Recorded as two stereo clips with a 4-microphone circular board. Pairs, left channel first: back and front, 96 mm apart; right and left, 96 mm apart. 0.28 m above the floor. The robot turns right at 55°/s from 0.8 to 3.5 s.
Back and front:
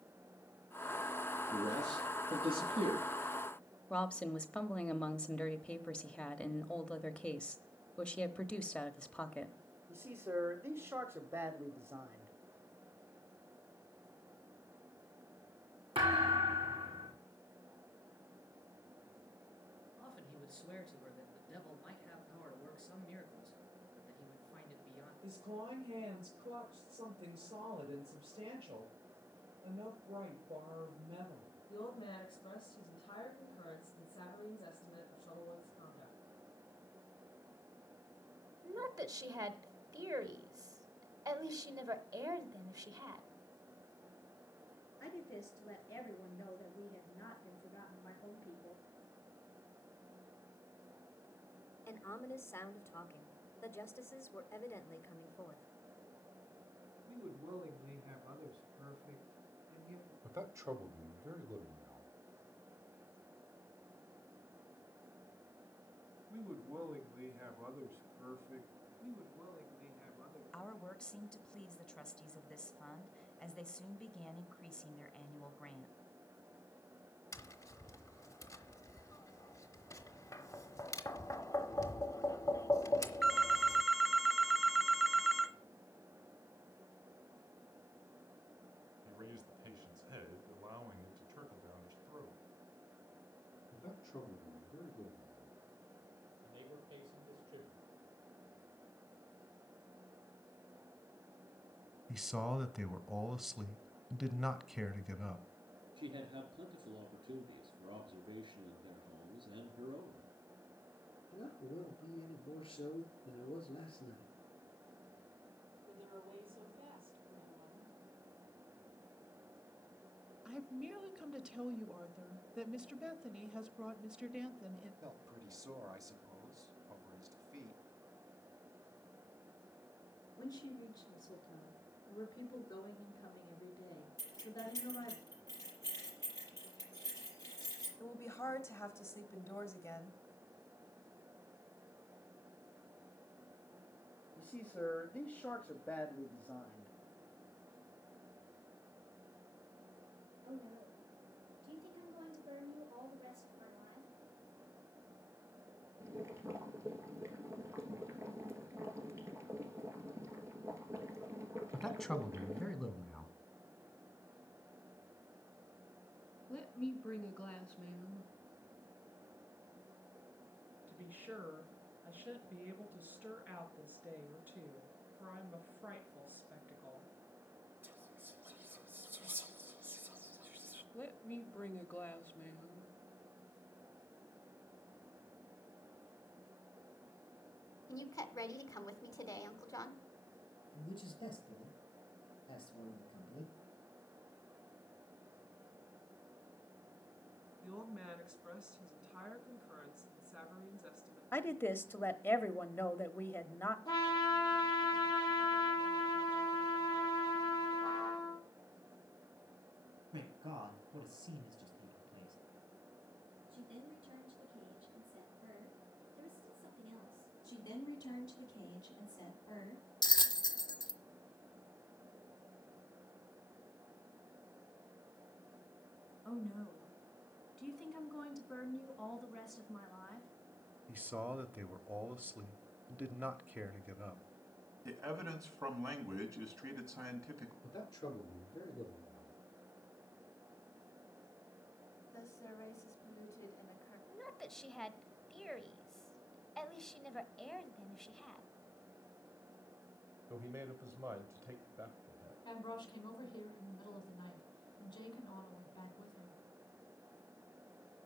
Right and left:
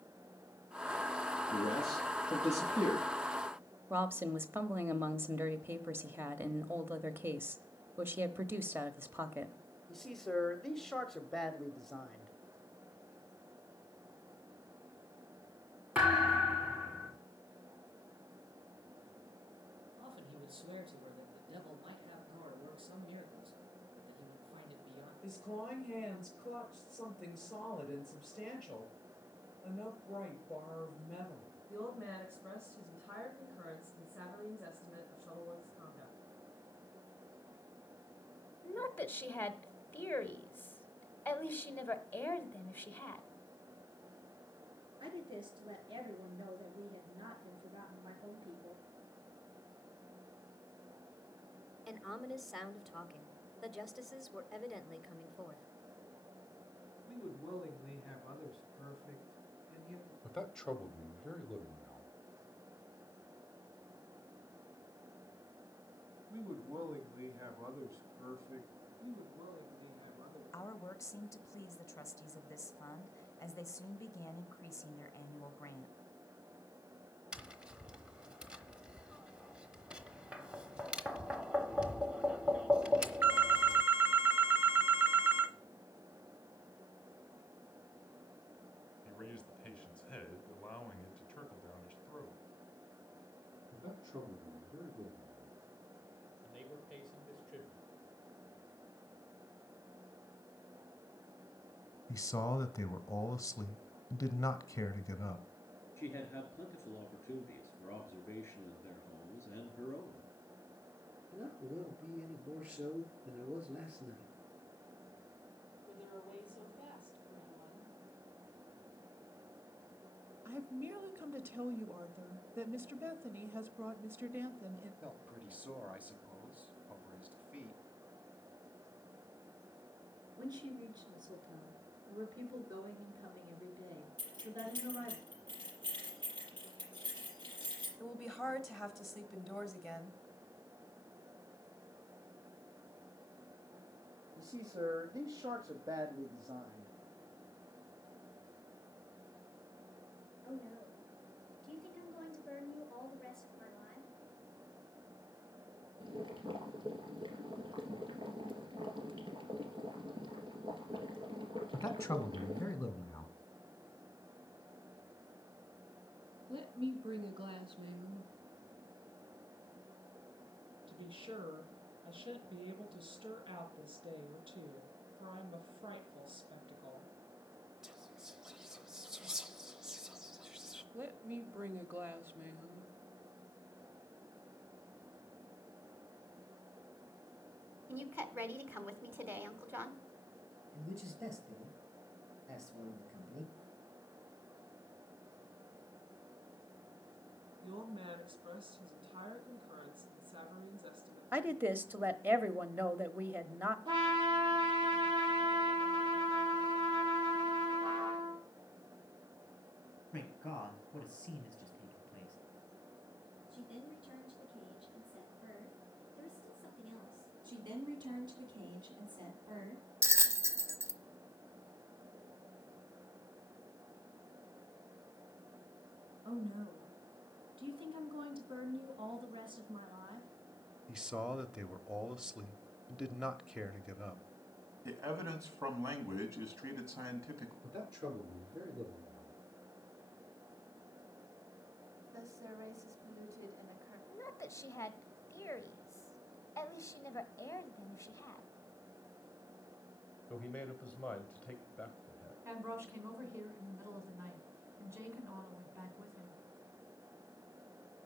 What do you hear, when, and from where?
1.5 s a man speaking: 80° right, 3 m; by 3.1 s 5° left, 3 m
3.9 s a woman speaking: 110° left, 1.0 m
9.9 s a man speaking: 5° right, 1.2 m
15.9 s a thud: 10° left, 5.5 m
20.0 s a man speaking: 100° left, 4 m
25.2 s a woman speaking: straight ahead, 6 m
31.7 s a woman speaking: 150° left, 3 m
38.6 s a woman speaking: 30° right, 1.3 m
45.0 s a woman speaking: 120° left, 5 m
51.9 s a woman speaking: 175° left, 0.9 m
57.1 s a man speaking: straight ahead, 2.5 m
60.2 s a man speaking: 10° right, 1.4 m
66.3 s a man speaking: 50° left, 2 m
69.0 s a man speaking: 80° left, 3 m
70.5 s a woman speaking: 105° right, 1.0 m
77.3 s tapping: 160° left, 1.0 m
83.2 s a phone ringing: 90° left, 0.8 m
89.0 s a man speaking: 15° right, 1.9 m
93.7 s a man speaking: 125° left, 4 m
96.4 s a man speaking: 5° right, 5.5 m
102.1 s a man speaking: 85° right, 1.0 m
106.0 s a man speaking: 25° right, 5.5 m
111.3 s a man speaking: 160° left, 5.5 m
115.8 s a woman speaking: 15° left, 6.5 m
120.5 s a woman speaking: 70° left, 0.9 m
125.0 s a man speaking: 25° left, 1.7 m
130.4 s a woman speaking: 130° left, 4 m
134.2 s keys jangling: 125° left, 6 m
138.0 s a woman speaking: 175° left, 1.6 m
144.4 s a man speaking: 110° left, 1.2 m
150.4 s a woman speaking: 5° right, 5 m
156.0 s boiling: 60° left, 1.8 m
161.7 s a man speaking: 90° right, 1.3 m
166.5 s a woman speaking: 100° left, 2.5 m
170.9 s a woman speaking: 70° left, 3.5 m
177.8 s whispering: 15° left, 0.9 m
180.9 s a woman speaking: 125° left, 1.1 m
187.9 s a woman speaking: 145° left, 1.6 m
190.7 s a man speaking: 150° left, 5 m
197.6 s a woman speaking: 80° left, 2.5 m
201.3 s a woman speaking: 135° left, 1.0 m
203.8 s a trumpet: 130° left, 5 m
210.1 s a man speaking: 15° right, 5 m
213.5 s a woman speaking: 10° left, 4.5 m
217.4 s a woman speaking: 130° left, 6.5 m
220.0 s a bell: 150° left, 0.8 m
226.2 s a woman speaking: 90° left, 3 m
230.9 s a man speaking: 25° left, 1.1 m
234.8 s a man speaking: 45° left, 2.5 m
237.6 s a man speaking: 130° left, 4.5 m
242.1 s a woman speaking: 130° left, 1.9 m
244.1 s a woman speaking: 100° right, 1.0 m
250.3 s a man speaking: 25° right, 1.6 m
252.4 s a woman speaking: 150° left, 2.5 m